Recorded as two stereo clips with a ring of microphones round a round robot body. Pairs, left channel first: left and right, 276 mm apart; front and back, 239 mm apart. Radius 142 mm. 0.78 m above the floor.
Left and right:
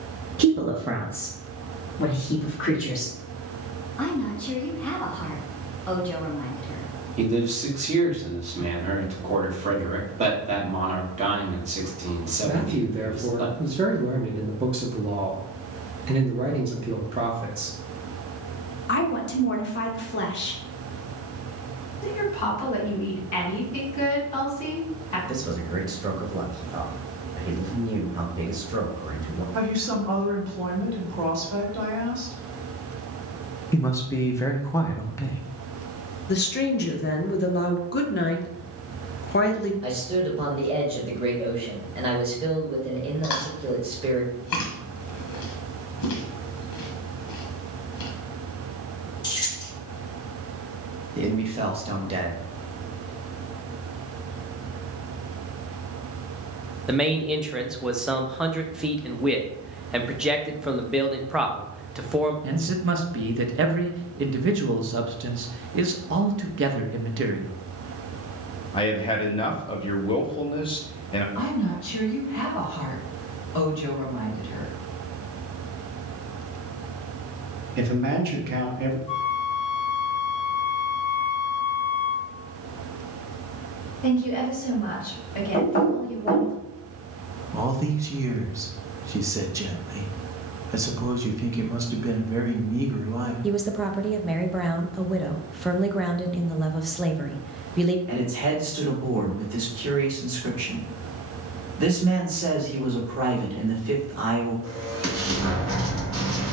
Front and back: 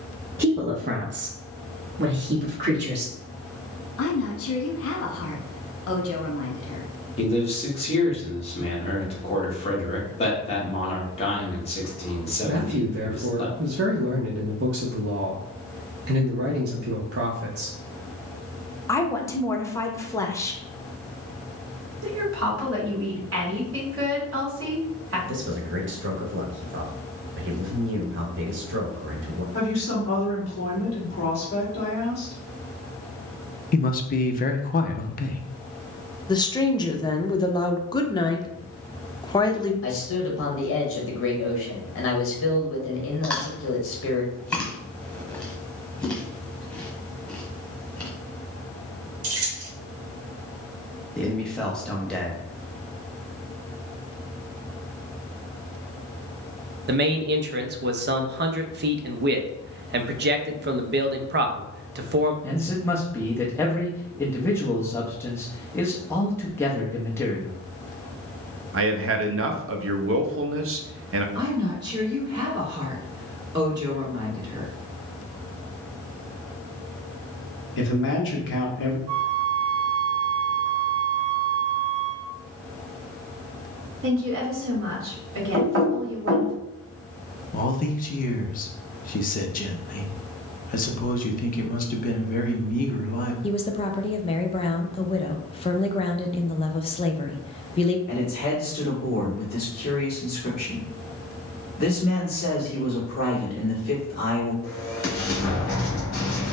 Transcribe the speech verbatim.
People of France, what a heap of creatures. I'm not sure you have a heart, Ojo reminded her. He lived six years in this manner at the court of Frederick, but that monarch dying in sixteen seventy. Matthew, therefore, was very learned in the books of the law and in the writings of the old prophets. I want to mortify the flesh. Did your papa let you eat anything good, Elsie? This was a great stroke of luck, he thought. But he little knew how big a stroke or into what. Have you some other employment in prospect, I asked? You must be very quiet all day. The stranger then, with a loud good night, quietly... I stood upon the edge of the great ocean, and I was filled with an inarticulate spirit. The enemy fell stone dead. The main entrance was some hundred feet in width, and projected from the building proper to form... Hence it must be that every individual substance is altogether immaterial. I have had enough of your willfulness, and I'm not sure you have a heart, Ojo reminded her. If a man should count every... Thank you ever so much, again, for all your wonderful... All these years, she said gently. I suppose you think it must have been a very meager life. He was the property of Mary Brown, a widow, firmly grounded in the love of slavery. Really, and its head stood a board with this curious inscription. This man says he was a private in the Fifth Iowa...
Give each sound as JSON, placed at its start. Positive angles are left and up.
{"t": 0.4, "sound": "a woman speaking", "azimuth_deg": -105, "distance_m": 0.6}
{"t": 4.0, "sound": "a woman speaking", "azimuth_deg": 5, "distance_m": 1.1}
{"t": 7.2, "sound": "a man speaking", "azimuth_deg": -45, "distance_m": 1.2}
{"t": 12.5, "sound": "a man speaking", "azimuth_deg": -155, "distance_m": 0.6}
{"t": 18.9, "sound": "a woman speaking", "azimuth_deg": 70, "distance_m": 0.8}
{"t": 22.0, "sound": "a woman speaking", "azimuth_deg": 155, "distance_m": 2.0}
{"t": 25.3, "sound": "a man speaking", "azimuth_deg": -165, "distance_m": 1.0}
{"t": 29.5, "sound": "a woman speaking", "azimuth_deg": -60, "distance_m": 1.7}
{"t": 33.7, "sound": "a man speaking", "azimuth_deg": 15, "distance_m": 0.5}
{"t": 36.3, "sound": "a woman speaking", "azimuth_deg": 65, "distance_m": 0.6}
{"t": 39.8, "sound": "a man speaking", "azimuth_deg": -20, "distance_m": 1.3}
{"t": 43.2, "sound": "chewing", "azimuth_deg": 85, "distance_m": 1.1}
{"t": 49.2, "sound": "keys jangling", "azimuth_deg": 165, "distance_m": 1.1}
{"t": 51.1, "sound": "a man speaking", "azimuth_deg": -80, "distance_m": 0.7}
{"t": 56.9, "sound": "a man speaking", "azimuth_deg": -175, "distance_m": 0.5}
{"t": 62.4, "sound": "a man speaking", "azimuth_deg": -75, "distance_m": 0.7}
{"t": 68.7, "sound": "a man speaking", "azimuth_deg": 160, "distance_m": 0.7}
{"t": 71.3, "sound": "a woman speaking", "azimuth_deg": 105, "distance_m": 1.9}
{"t": 77.8, "sound": "a man speaking", "azimuth_deg": -35, "distance_m": 1.0}
{"t": 79.1, "sound": "a flute", "azimuth_deg": 160, "distance_m": 0.9}
{"t": 84.0, "sound": "a woman speaking", "azimuth_deg": 150, "distance_m": 1.7}
{"t": 85.5, "sound": "knocking", "azimuth_deg": 150, "distance_m": 1.9}
{"t": 87.5, "sound": "a man speaking", "azimuth_deg": -20, "distance_m": 0.6}
{"t": 93.4, "sound": "a woman speaking", "azimuth_deg": 0, "distance_m": 0.5}
{"t": 98.1, "sound": "a man speaking", "azimuth_deg": -50, "distance_m": 1.6}
{"t": 104.6, "sound": "an explosion", "azimuth_deg": -55, "distance_m": 2.0}